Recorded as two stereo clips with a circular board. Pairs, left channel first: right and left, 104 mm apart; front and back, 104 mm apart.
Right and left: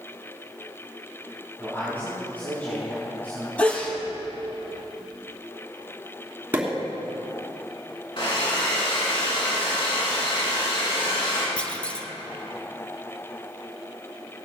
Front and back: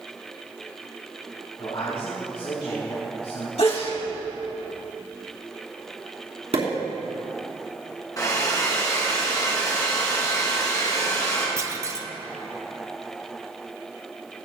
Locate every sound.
1.6 s a man speaking: 20° right, 4 m
3.6 s a sneeze: 15° right, 4 m
6.5 s a pop: 160° left, 3 m
8.2 s a hair dryer: 55° right, 4.5 m
11.6 s a clunk: 155° right, 0.8 m